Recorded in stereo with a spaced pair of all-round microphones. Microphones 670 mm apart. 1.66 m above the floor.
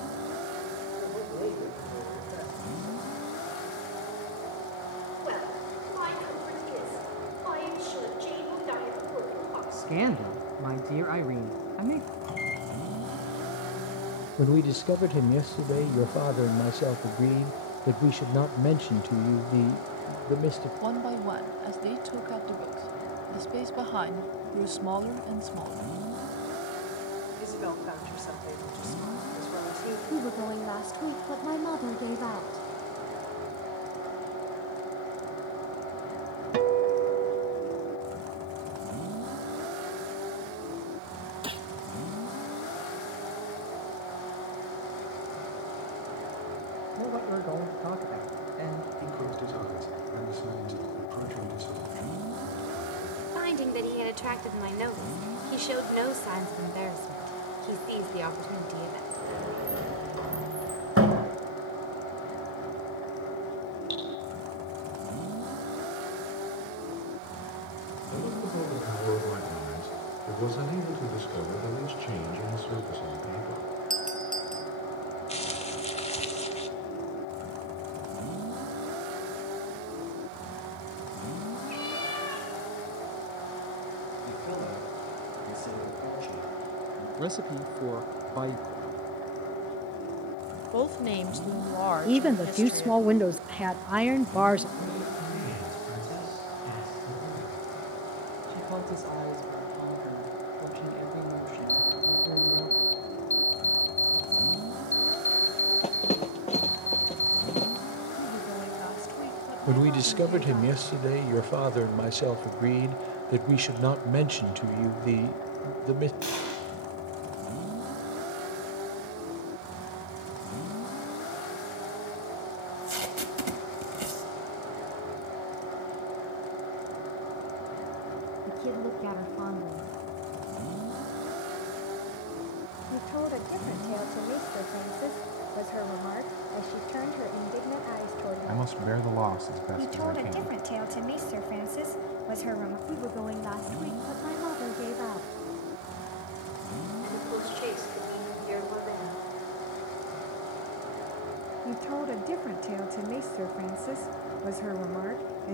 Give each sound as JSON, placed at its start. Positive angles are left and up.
{"t": 0.9, "sound": "a man speaking", "side_deg": -70, "distance_m": 7.5}
{"t": 5.2, "sound": "a woman speaking", "side_deg": 65, "distance_m": 7.5}
{"t": 9.7, "sound": "a man speaking", "side_deg": -30, "distance_m": 0.7}
{"t": 12.2, "sound": "a microwave", "side_deg": 30, "distance_m": 1.2}
{"t": 14.4, "sound": "a man speaking", "side_deg": 80, "distance_m": 0.8}
{"t": 20.8, "sound": "a woman speaking", "side_deg": -45, "distance_m": 0.7}
{"t": 27.4, "sound": "a woman speaking", "side_deg": -70, "distance_m": 4.5}
{"t": 30.1, "sound": "a woman speaking", "side_deg": 5, "distance_m": 3.0}
{"t": 36.5, "sound": "a guitar", "side_deg": -65, "distance_m": 0.5}
{"t": 41.4, "sound": "a gunshot", "side_deg": -10, "distance_m": 1.2}
{"t": 47.0, "sound": "a man speaking", "side_deg": -55, "distance_m": 2.0}
{"t": 49.0, "sound": "a man speaking", "side_deg": -30, "distance_m": 5.5}
{"t": 53.4, "sound": "a woman speaking", "side_deg": -90, "distance_m": 1.7}
{"t": 59.1, "sound": "a sliding door", "side_deg": -20, "distance_m": 5.0}
{"t": 63.9, "sound": "dripping", "side_deg": 70, "distance_m": 9.0}
{"t": 68.1, "sound": "a man speaking", "side_deg": 20, "distance_m": 8.0}
{"t": 73.9, "sound": "a doorbell", "side_deg": -10, "distance_m": 2.5}
{"t": 75.3, "sound": "crumpling", "side_deg": 10, "distance_m": 2.0}
{"t": 81.7, "sound": "a cat meowing", "side_deg": 85, "distance_m": 9.0}
{"t": 84.2, "sound": "a man speaking", "side_deg": 35, "distance_m": 4.5}
{"t": 87.2, "sound": "a man speaking", "side_deg": -5, "distance_m": 0.5}
{"t": 90.7, "sound": "a woman speaking", "side_deg": 55, "distance_m": 0.6}
{"t": 92.0, "sound": "a woman speaking", "side_deg": 0, "distance_m": 0.7}
{"t": 94.8, "sound": "a woman speaking", "side_deg": 25, "distance_m": 8.5}
{"t": 98.5, "sound": "a woman speaking", "side_deg": -75, "distance_m": 2.5}
{"t": 101.7, "sound": "an alarm clock", "side_deg": 10, "distance_m": 0.7}
{"t": 108.2, "sound": "a woman speaking", "side_deg": 45, "distance_m": 2.5}
{"t": 109.7, "sound": "a man speaking", "side_deg": -85, "distance_m": 1.1}
{"t": 116.2, "sound": "a gunshot", "side_deg": -35, "distance_m": 7.5}
{"t": 122.6, "sound": "tape being pulled", "side_deg": -45, "distance_m": 2.5}
{"t": 128.5, "sound": "a woman speaking", "side_deg": -25, "distance_m": 1.5}
{"t": 132.9, "sound": "a woman speaking", "side_deg": 55, "distance_m": 1.1}
{"t": 138.5, "sound": "a man speaking", "side_deg": -40, "distance_m": 0.8}
{"t": 139.8, "sound": "a woman speaking", "side_deg": -45, "distance_m": 2.0}
{"t": 142.9, "sound": "a woman speaking", "side_deg": -5, "distance_m": 2.0}
{"t": 147.0, "sound": "a woman speaking", "side_deg": 80, "distance_m": 5.0}
{"t": 151.7, "sound": "a woman speaking", "side_deg": -5, "distance_m": 1.3}